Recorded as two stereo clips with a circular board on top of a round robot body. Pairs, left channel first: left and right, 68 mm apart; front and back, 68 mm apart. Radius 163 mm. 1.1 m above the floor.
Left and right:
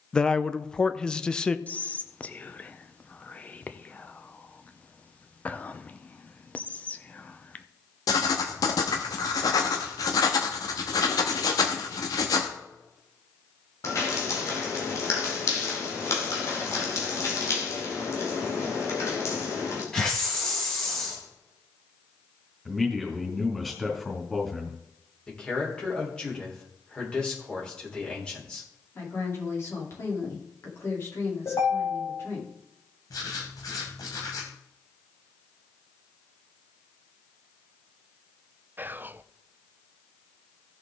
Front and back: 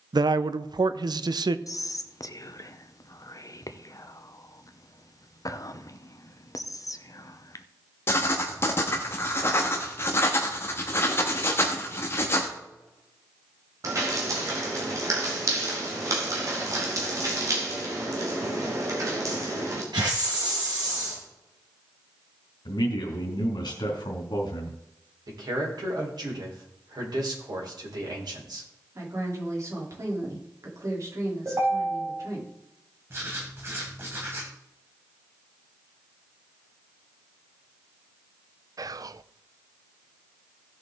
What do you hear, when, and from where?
0.1 s a man speaking: 170° left, 0.7 m
1.7 s whispering: 25° left, 1.1 m
8.1 s writing: 55° left, 0.9 m
13.8 s dripping: 135° left, 2.5 m
19.9 s a hiss: 170° left, 4 m
22.6 s a man speaking: straight ahead, 3 m
25.3 s a man speaking: 165° left, 4 m
28.9 s a woman speaking: 140° left, 4 m
31.4 s a ringtone: 135° left, 4.5 m
33.1 s writing: 125° left, 1.3 m
38.8 s whispering: 150° right, 0.6 m